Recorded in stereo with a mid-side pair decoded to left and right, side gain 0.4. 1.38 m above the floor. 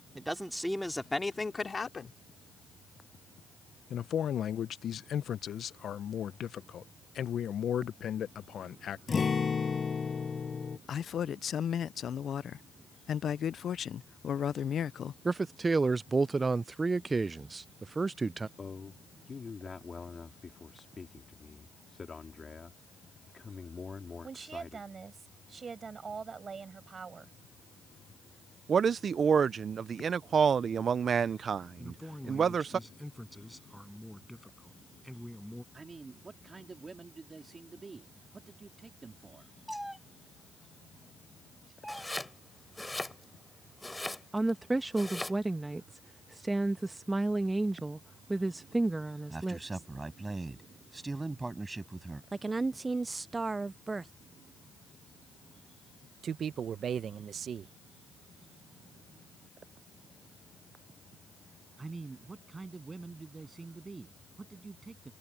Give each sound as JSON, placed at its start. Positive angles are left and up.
{"t": 0.1, "sound": "a man speaking", "azimuth_deg": -15}
{"t": 3.9, "sound": "a man speaking", "azimuth_deg": 60}
{"t": 9.1, "sound": "a guitar", "azimuth_deg": 40}
{"t": 10.9, "sound": "a man speaking", "azimuth_deg": 60}
{"t": 15.2, "sound": "a man speaking", "azimuth_deg": -30}
{"t": 18.6, "sound": "a man speaking", "azimuth_deg": 35}
{"t": 24.2, "sound": "a woman speaking", "azimuth_deg": -45}
{"t": 28.7, "sound": "a man speaking", "azimuth_deg": -50}
{"t": 31.8, "sound": "a man speaking", "azimuth_deg": 0}
{"t": 35.7, "sound": "a man speaking", "azimuth_deg": -35}
{"t": 39.7, "sound": "a cat meowing", "azimuth_deg": -5}
{"t": 41.9, "sound": "chopping", "azimuth_deg": 10}
{"t": 44.3, "sound": "a woman speaking", "azimuth_deg": -20}
{"t": 49.3, "sound": "a man speaking", "azimuth_deg": -25}
{"t": 52.3, "sound": "a woman speaking", "azimuth_deg": -30}
{"t": 56.2, "sound": "a man speaking", "azimuth_deg": -60}
{"t": 61.8, "sound": "a man speaking", "azimuth_deg": -30}